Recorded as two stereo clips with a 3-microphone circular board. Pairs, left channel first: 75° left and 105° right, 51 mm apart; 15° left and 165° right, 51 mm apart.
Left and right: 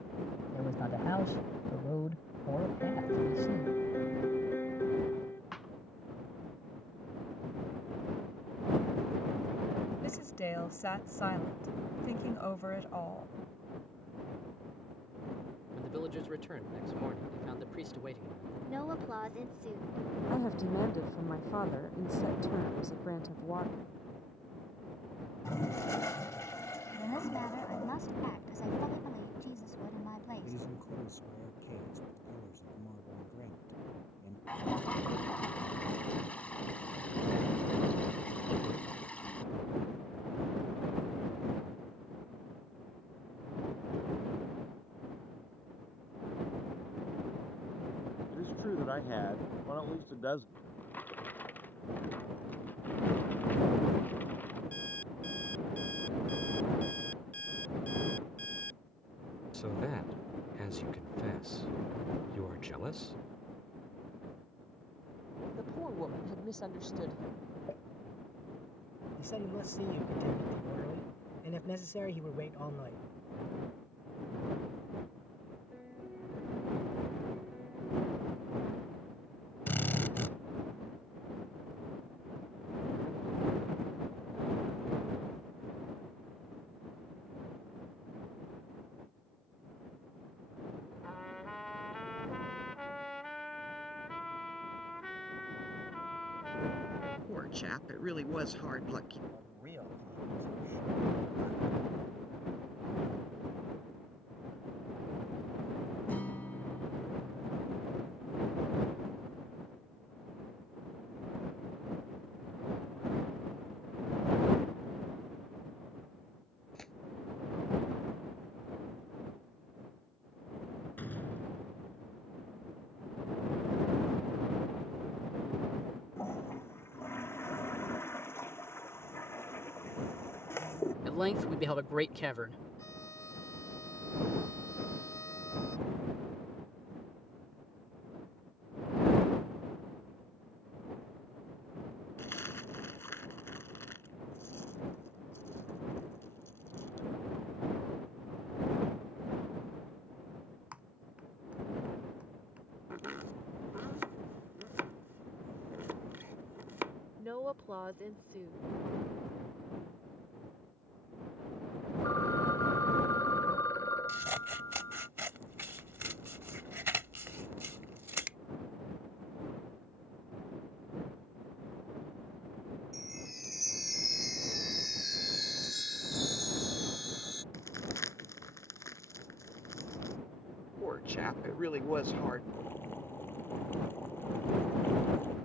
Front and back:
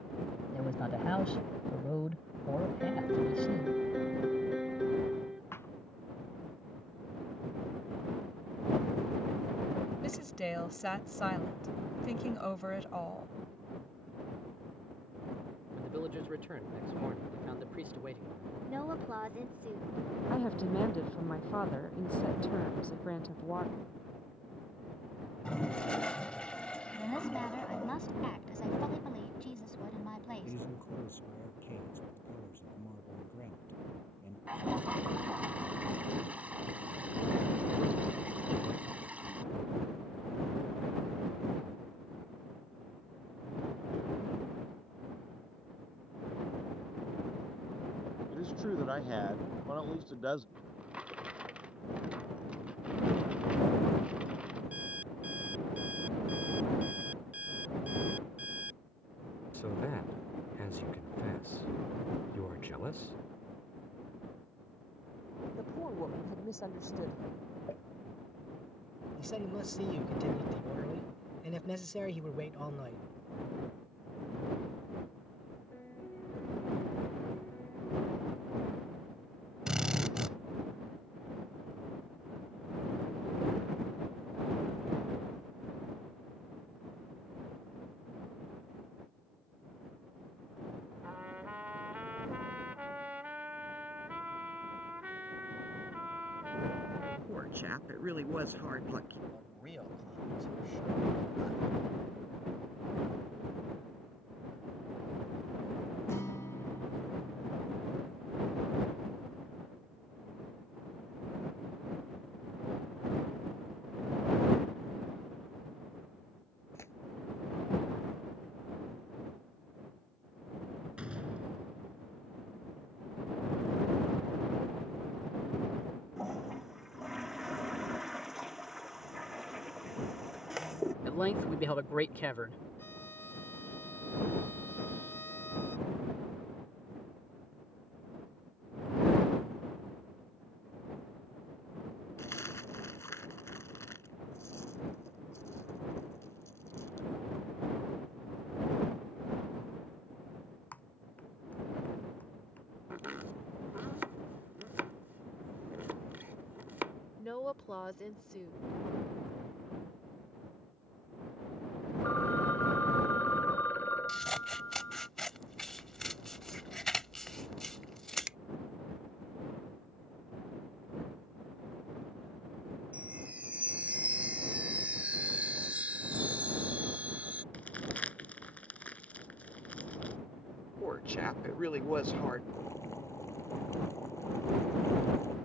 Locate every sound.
0.5 s a man speaking: 85° left
2.8 s a piano: 120° left
5.5 s a thud: 20° right
10.0 s a woman speaking: 100° left
15.8 s a man speaking: 175° left
18.7 s a woman speaking: 150° right
20.3 s a woman speaking: 80° left
25.4 s a toilet flushing: 85° left
26.9 s a woman speaking: 90° left
30.4 s a man speaking: 60° left
34.5 s a toilet flushing: 135° left
48.3 s a man speaking: 125° left
50.5 s a drawer: 130° left
54.7 s an alarm clock: 140° left
59.5 s a man speaking: straight ahead
65.6 s a woman speaking: 5° right
67.7 s crumpling: 50° left
69.2 s a man speaking: 100° left
75.7 s a piano: 30° right
79.7 s a drill: 120° left
91.0 s a trumpet: 155° left
97.3 s a woman speaking: 155° left
99.3 s a man speaking: 75° right
106.1 s a guitar: 25° left
116.8 s tearing paper: 5° right
121.0 s a door slam: 130° left
126.2 s a toilet flushing: 115° left
131.1 s a man speaking: 20° right
132.8 s a violin: 60° left
142.2 s a dropped coin: 40° left
150.7 s typing on a keyboard: 40° right
152.9 s chopping: 130° right
157.2 s a woman speaking: 60° right
162.0 s a phone ringing: 65° left
164.1 s scissors: 65° right
168.2 s a finger snap: 115° right
172.9 s a chime: 170° left
177.5 s crumpling: 75° left
180.8 s a woman speaking: 55° left
182.5 s boiling: 30° left